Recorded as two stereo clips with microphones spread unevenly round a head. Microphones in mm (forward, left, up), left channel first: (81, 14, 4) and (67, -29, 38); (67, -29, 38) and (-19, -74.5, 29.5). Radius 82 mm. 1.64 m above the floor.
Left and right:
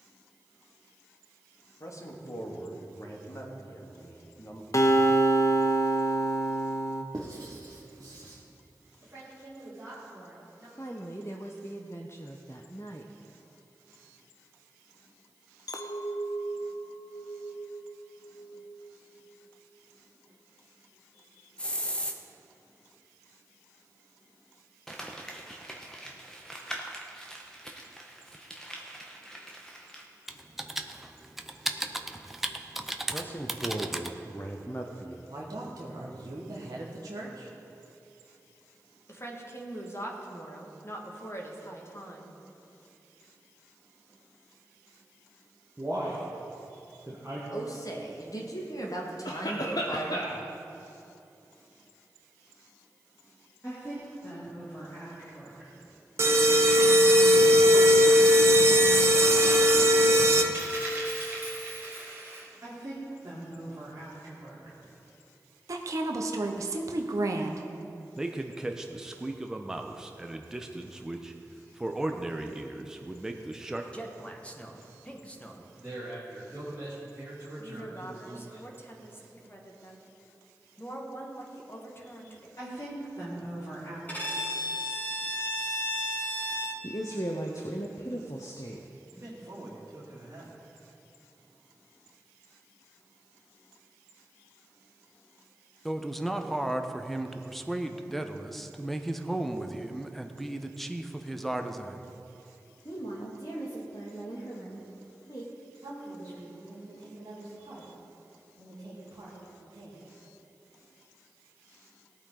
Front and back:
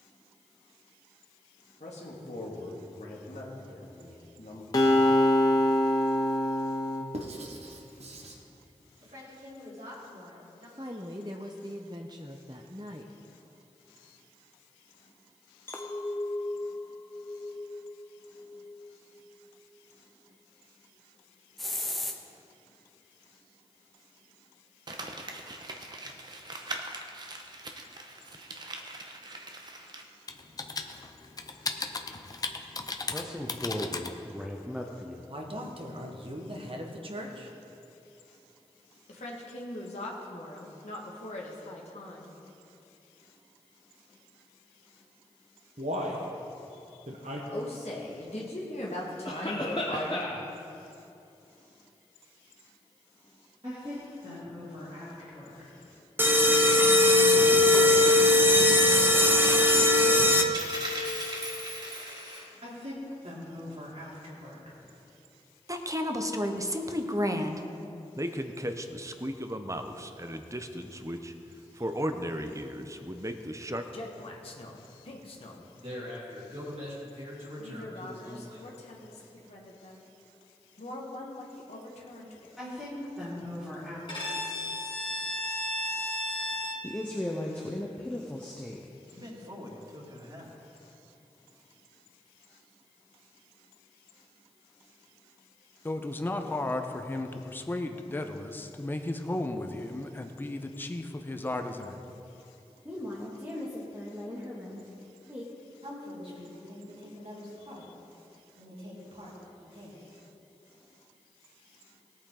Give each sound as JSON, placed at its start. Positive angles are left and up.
{"t": 1.8, "sound": "a man speaking", "azimuth_deg": 45, "distance_m": 2.0}
{"t": 4.7, "sound": "a guitar", "azimuth_deg": 25, "distance_m": 0.9}
{"t": 7.1, "sound": "writing", "azimuth_deg": -165, "distance_m": 1.2}
{"t": 9.0, "sound": "a woman speaking", "azimuth_deg": 180, "distance_m": 4.0}
{"t": 10.8, "sound": "a woman speaking", "azimuth_deg": 165, "distance_m": 0.5}
{"t": 15.7, "sound": "a clink", "azimuth_deg": 75, "distance_m": 0.6}
{"t": 21.6, "sound": "a hiss", "azimuth_deg": -50, "distance_m": 0.9}
{"t": 24.9, "sound": "crumpling", "azimuth_deg": -145, "distance_m": 0.7}
{"t": 30.3, "sound": "typing on a keyboard", "azimuth_deg": -25, "distance_m": 0.8}
{"t": 33.1, "sound": "a man speaking", "azimuth_deg": 120, "distance_m": 0.7}
{"t": 35.3, "sound": "a man speaking", "azimuth_deg": -130, "distance_m": 1.5}
{"t": 39.1, "sound": "a woman speaking", "azimuth_deg": 35, "distance_m": 1.9}
{"t": 45.8, "sound": "a man speaking", "azimuth_deg": -170, "distance_m": 1.1}
{"t": 47.5, "sound": "a woman speaking", "azimuth_deg": 70, "distance_m": 1.8}
{"t": 49.2, "sound": "a cough", "azimuth_deg": 90, "distance_m": 0.7}
{"t": 53.6, "sound": "a woman speaking", "azimuth_deg": 145, "distance_m": 3.0}
{"t": 56.2, "sound": "an alarm", "azimuth_deg": -85, "distance_m": 1.1}
{"t": 60.5, "sound": "a dropped coin", "azimuth_deg": -120, "distance_m": 3.0}
{"t": 62.6, "sound": "a woman speaking", "azimuth_deg": -140, "distance_m": 3.5}
{"t": 65.7, "sound": "a woman speaking", "azimuth_deg": -95, "distance_m": 1.2}
{"t": 68.2, "sound": "a man speaking", "azimuth_deg": -100, "distance_m": 0.6}
{"t": 73.9, "sound": "a man speaking", "azimuth_deg": 5, "distance_m": 1.9}
{"t": 75.8, "sound": "a man speaking", "azimuth_deg": 170, "distance_m": 3.0}
{"t": 77.6, "sound": "a woman speaking", "azimuth_deg": 35, "distance_m": 2.0}
{"t": 82.6, "sound": "a woman speaking", "azimuth_deg": 115, "distance_m": 5.0}
{"t": 84.1, "sound": "a violin", "azimuth_deg": 0, "distance_m": 3.5}
{"t": 86.8, "sound": "a woman speaking", "azimuth_deg": 110, "distance_m": 0.6}
{"t": 89.1, "sound": "a man speaking", "azimuth_deg": -110, "distance_m": 3.0}
{"t": 95.8, "sound": "a man speaking", "azimuth_deg": -35, "distance_m": 0.9}
{"t": 102.8, "sound": "a woman speaking", "azimuth_deg": 130, "distance_m": 1.8}
{"t": 105.8, "sound": "a woman speaking", "azimuth_deg": -145, "distance_m": 4.0}